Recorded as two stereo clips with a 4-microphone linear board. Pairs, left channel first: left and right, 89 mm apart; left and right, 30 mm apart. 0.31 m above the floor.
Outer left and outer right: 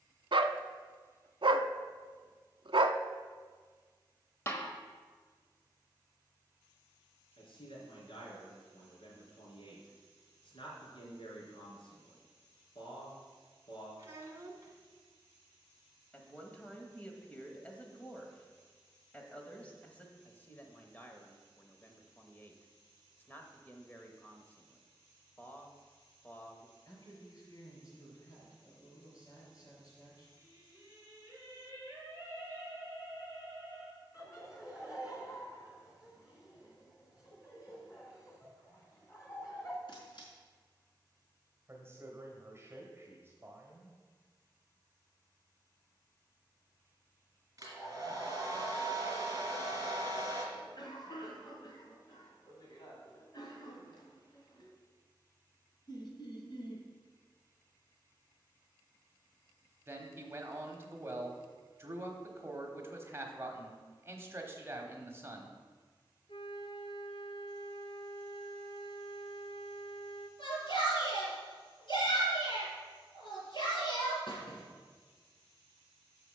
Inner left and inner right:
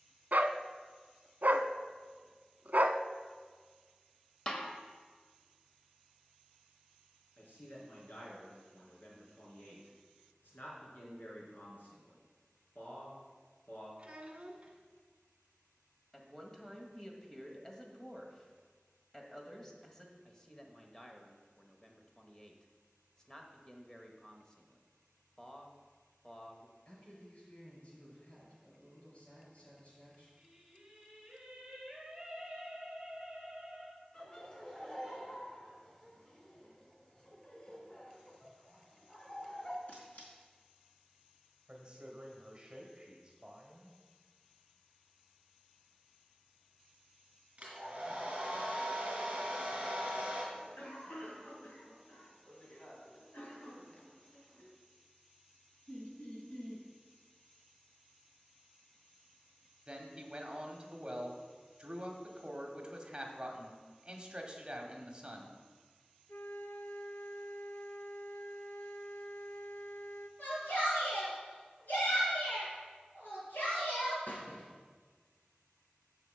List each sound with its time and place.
0.3 s a dog barking: 70° right (ahead or behind), 0.5 m
4.5 s a snare drum: 25° left (ahead or behind), 1.2 m
7.4 s a man speaking: 75° left (ahead or behind), 4 m
14.0 s a child speaking: 35° right (ahead or behind), 1.7 m
16.1 s a woman speaking: 15° left (ahead or behind), 1.5 m
20.2 s a man speaking: 20° left (ahead or behind), 0.9 m
26.9 s a man speaking: 40° left (ahead or behind), 4.5 m
30.4 s singing: 30° right (ahead or behind), 4 m
34.1 s laughter: 40° left (ahead or behind), 3 m
39.9 s a camera shutter: 60° left (ahead or behind), 3 m
41.7 s a man speaking: 25° right (ahead or behind), 1.6 m
47.6 s a hair dryer: 40° right (ahead or behind), 3 m
50.5 s a cough: 55° left (ahead or behind), 2 m
55.9 s laughter: 55° left (ahead or behind), 2 m
59.9 s a man speaking: 30° right (ahead or behind), 1.3 m
66.3 s a flute: 80° left, 0.8 m
70.4 s a shout: 65° left (ahead or behind), 4 m
74.3 s a squeak: 75° left (ahead or behind), 2.5 m